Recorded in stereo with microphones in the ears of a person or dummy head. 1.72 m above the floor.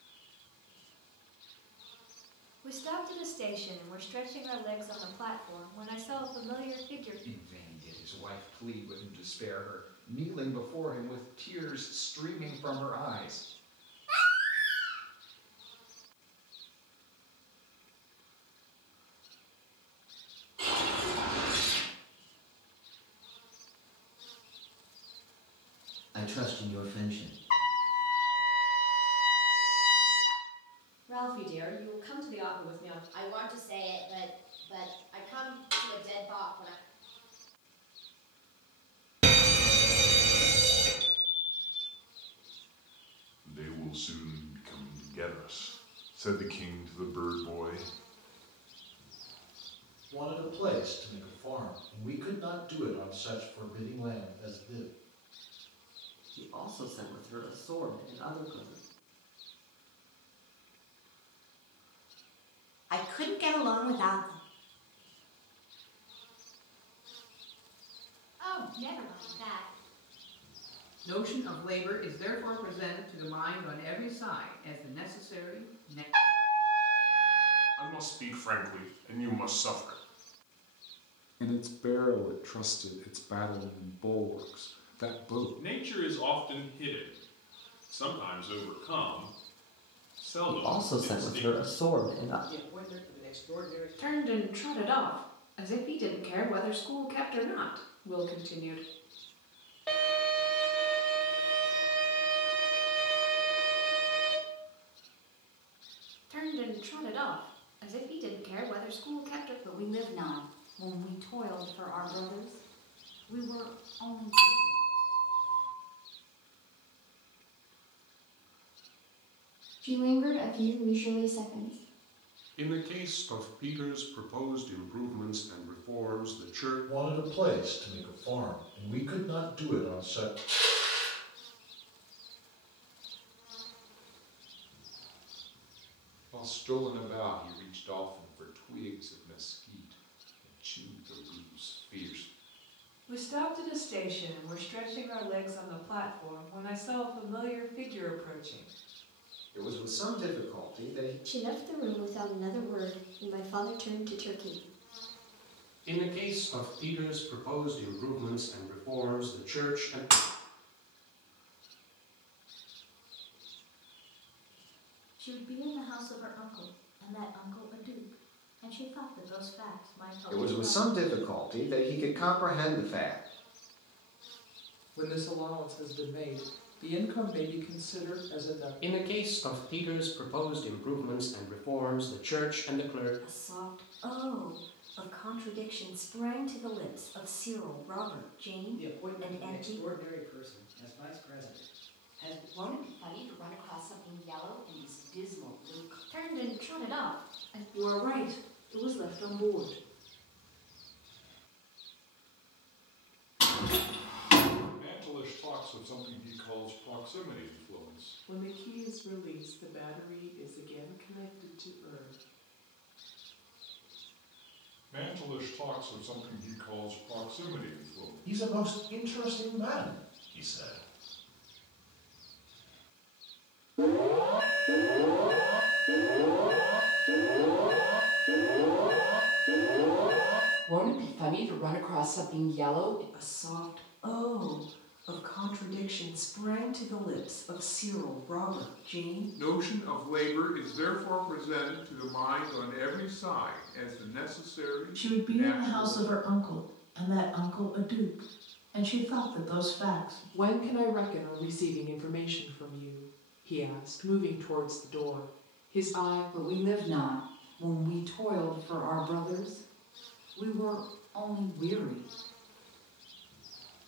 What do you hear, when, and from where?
2.6 s a woman speaking: 75° right (ahead or behind), 0.7 m
7.2 s a man speaking: 35° right (ahead or behind), 1.0 m
14.1 s a baby crying: 50° right (ahead or behind), 0.7 m
20.6 s a whoosh: 35° right (ahead or behind), 1.6 m
26.1 s a man speaking: 70° right (ahead or behind), 1.8 m
27.5 s a trumpet: 50° left (ahead or behind), 0.5 m
31.1 s a woman speaking: 20° left (ahead or behind), 1.8 m
33.1 s a woman speaking: 55° right (ahead or behind), 0.8 m
35.7 s a snare drum: 35° right (ahead or behind), 1.9 m
39.2 s a fire alarm: 30° right (ahead or behind), 0.5 m
41.0 s a chime: 70° right (ahead or behind), 1.6 m
43.5 s a man speaking: 5° left (ahead or behind), 0.8 m
50.1 s a man speaking: 80° right, 1.4 m
56.4 s a man speaking: 80° right, 0.7 m
62.9 s a woman speaking: 55° left (ahead or behind), 0.7 m
68.4 s a woman speaking: 60° right (ahead or behind), 0.9 m
71.0 s a man speaking: 70° left (ahead or behind), 1.1 m
76.1 s a trumpet: 70° right (ahead or behind), 1.5 m
77.8 s a man speaking: 80° right, 0.8 m
81.4 s a man speaking: 65° left (ahead or behind), 0.5 m
85.6 s a man speaking: 45° left (ahead or behind), 0.8 m
90.5 s a man speaking: 20° left (ahead or behind), 0.6 m
92.5 s a man speaking: 20° left (ahead or behind), 1.0 m
94.0 s a woman speaking: 60° left (ahead or behind), 0.8 m
99.9 s a violin: 5° left (ahead or behind), 0.6 m
106.3 s a woman speaking: 60° right (ahead or behind), 0.8 m
109.6 s a woman speaking: 60° left (ahead or behind), 0.8 m
114.3 s a bell: 60° right (ahead or behind), 1.7 m
119.8 s a woman speaking: centre (ahead or behind), 1.4 m
122.6 s a man speaking: 70° right (ahead or behind), 0.7 m
126.9 s a man speaking: 60° right (ahead or behind), 1.8 m
130.4 s crushing: 30° right (ahead or behind), 1.1 m
136.3 s a man speaking: 55° right (ahead or behind), 1.0 m
143.1 s a woman speaking: 70° right (ahead or behind), 1.8 m
149.5 s a man speaking: 80° right, 1.5 m
151.2 s a woman speaking: 65° right (ahead or behind), 0.9 m
155.9 s a man speaking: 45° right (ahead or behind), 1.3 m
160.1 s breaking glass: 45° right (ahead or behind), 1.8 m
165.2 s a woman speaking: 65° left (ahead or behind), 1.3 m
170.3 s a man speaking: 15° left (ahead or behind), 0.7 m
175.0 s a woman speaking: 50° left (ahead or behind), 0.8 m
178.8 s a man speaking: 30° left (ahead or behind), 0.6 m
183.2 s a woman speaking: 25° right (ahead or behind), 0.9 m
188.8 s a man speaking: 45° left (ahead or behind), 1.4 m
192.5 s a woman speaking: 5° left (ahead or behind), 1.3 m
196.1 s a woman speaking: 10° right (ahead or behind), 1.0 m
197.7 s a woman speaking: 75° right (ahead or behind), 1.1 m
203.4 s a door slam: 40° left (ahead or behind), 1.5 m
204.8 s a man speaking: 55° left (ahead or behind), 1.0 m
208.3 s a woman speaking: 60° left (ahead or behind), 0.7 m
214.9 s a man speaking: 50° right (ahead or behind), 1.1 m
218.2 s a man speaking: 35° right (ahead or behind), 1.5 m
223.8 s an alarm: 35° right (ahead or behind), 1.3 m
230.7 s a woman speaking: 35° right (ahead or behind), 1.3 m
233.1 s a woman speaking: 35° left (ahead or behind), 0.8 m
239.4 s a man speaking: 60° left (ahead or behind), 0.6 m
244.9 s a woman speaking: 80° right, 1.6 m
250.3 s a woman speaking: 65° left (ahead or behind), 0.5 m
256.3 s a woman speaking: 80° right, 1.3 m